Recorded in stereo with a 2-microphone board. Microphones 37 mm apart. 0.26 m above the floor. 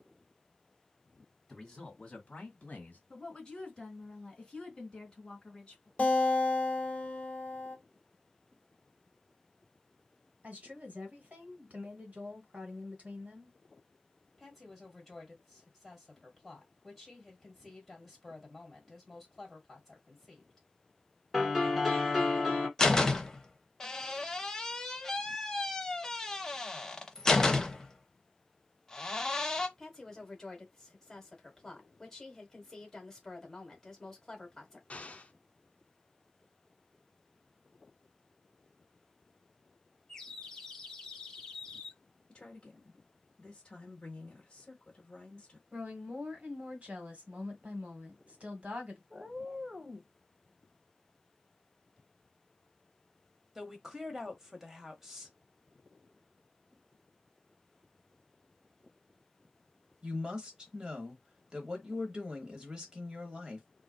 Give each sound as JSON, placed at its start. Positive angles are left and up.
{"t": 1.5, "sound": "a man speaking", "side_deg": 15, "distance_m": 2.0}
{"t": 3.1, "sound": "a woman speaking", "side_deg": 20, "distance_m": 1.7}
{"t": 6.0, "sound": "a guitar", "side_deg": 30, "distance_m": 1.7}
{"t": 10.4, "sound": "a woman speaking", "side_deg": -45, "distance_m": 1.7}
{"t": 14.4, "sound": "a woman speaking", "side_deg": 10, "distance_m": 2.0}
{"t": 21.3, "sound": "a piano", "side_deg": 5, "distance_m": 1.1}
{"t": 22.8, "sound": "a door slam", "side_deg": 15, "distance_m": 0.6}
{"t": 29.8, "sound": "a woman speaking", "side_deg": 10, "distance_m": 1.2}
{"t": 34.9, "sound": "an explosion", "side_deg": 35, "distance_m": 0.6}
{"t": 40.1, "sound": "a bird", "side_deg": 20, "distance_m": 0.9}
{"t": 42.3, "sound": "a woman speaking", "side_deg": 20, "distance_m": 1.6}
{"t": 45.7, "sound": "a woman speaking", "side_deg": -35, "distance_m": 1.5}
{"t": 49.1, "sound": "a cat meowing", "side_deg": -10, "distance_m": 0.6}
{"t": 53.5, "sound": "a woman speaking", "side_deg": -15, "distance_m": 0.9}
{"t": 60.0, "sound": "a woman speaking", "side_deg": -25, "distance_m": 1.0}